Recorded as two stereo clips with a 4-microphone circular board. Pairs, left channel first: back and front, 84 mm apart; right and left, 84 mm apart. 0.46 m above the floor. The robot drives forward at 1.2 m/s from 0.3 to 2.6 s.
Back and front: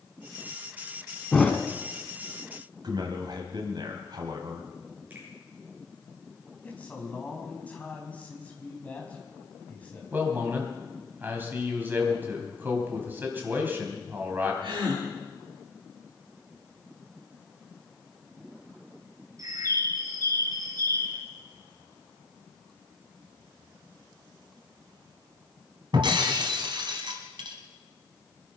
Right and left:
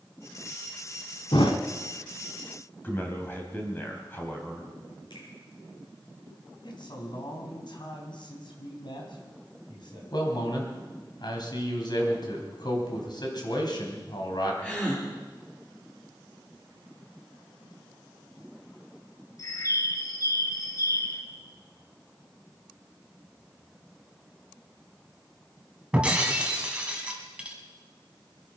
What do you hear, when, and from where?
1.3 s a thud: 95° right, 1.5 m; by 1.6 s 110° right, 1.6 m
2.8 s a man speaking: 25° right, 2.5 m
5.1 s a finger snap: 70° right, 6.5 m
6.6 s a man speaking: 110° right, 3.5 m
10.1 s a man speaking: 65° right, 3.5 m
14.6 s a gasp: 20° right, 5.5 m
19.4 s a bird: 40° right, 1.6 m
25.9 s breaking glass: 10° left, 2.5 m